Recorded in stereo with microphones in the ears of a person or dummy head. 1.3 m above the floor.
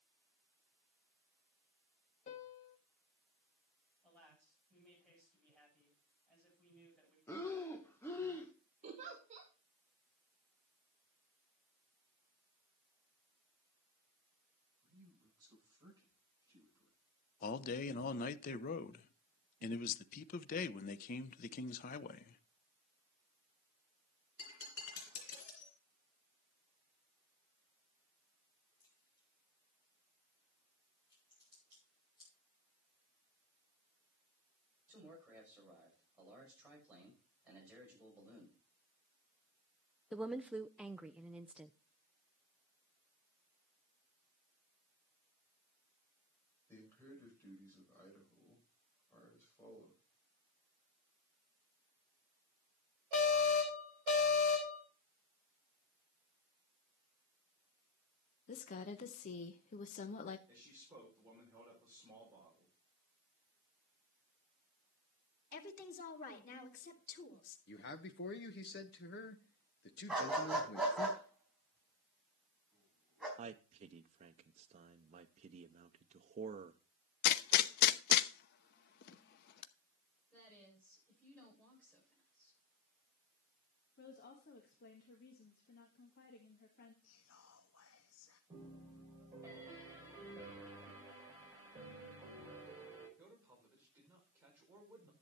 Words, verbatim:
Alas, we made haste to be happy, as if we knew that we were. Why are you so furtive? She retorted. All day and all night they rode, and it was the peep of day when they came to the king's highway. Two more crafts arrived, a large triplane and a dirigible balloon. The woman flew angry in an instant. The imperative duties of Idaho are as follows. This god of the sea, who was somewhat like... As she spoke, the woman held up a small bottle. Everything's all right now except tools. You have before you, he said to her, the two gentlemen who... I pitied Frankenstein. My pity amounted to horror. That is, if you don't walk so fast. Rose also explained her reasons for not confiding in her friend. Always. Hilda Pavlovich did not catch or would not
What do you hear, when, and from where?
2.3 s a piano: 40° left (ahead or behind), 1.4 m
4.0 s a man speaking: 5° left (ahead or behind), 8 m
7.3 s breathing: 15° left (ahead or behind), 1.1 m
8.8 s a giggle: 40° right (ahead or behind), 3 m
14.8 s a man speaking: 20° right (ahead or behind), 8 m
17.4 s a man speaking: 50° left (ahead or behind), 0.7 m
24.4 s breaking glass: 60° left (ahead or behind), 6 m
28.8 s a crack: 25° left (ahead or behind), 4.5 m
34.9 s a man speaking: 10° right (ahead or behind), 5.5 m
40.1 s a woman speaking: 5° right (ahead or behind), 0.6 m
46.7 s a man speaking: 10° left (ahead or behind), 6 m
53.1 s an alarm: 45° left (ahead or behind), 4 m
58.5 s a woman speaking: 40° left (ahead or behind), 0.7 m
60.5 s a man speaking: 10° right (ahead or behind), 5.5 m
65.5 s a woman speaking: 50° left (ahead or behind), 2.5 m
67.7 s a man speaking: 55° left (ahead or behind), 1.3 m
70.1 s a dog barking: 5° right (ahead or behind), 4 m
73.4 s a man speaking: 35° right (ahead or behind), 0.6 m
77.2 s a gunshot: 65° left (ahead or behind), 0.8 m
80.3 s a woman speaking: 5° left (ahead or behind), 6.5 m
84.0 s a woman speaking: 55° left (ahead or behind), 1.5 m
87.0 s whispering: 80° left, 0.8 m
88.5 s a piano: 15° right (ahead or behind), 6.5 m
93.2 s a man speaking: 10° right (ahead or behind), 4.5 m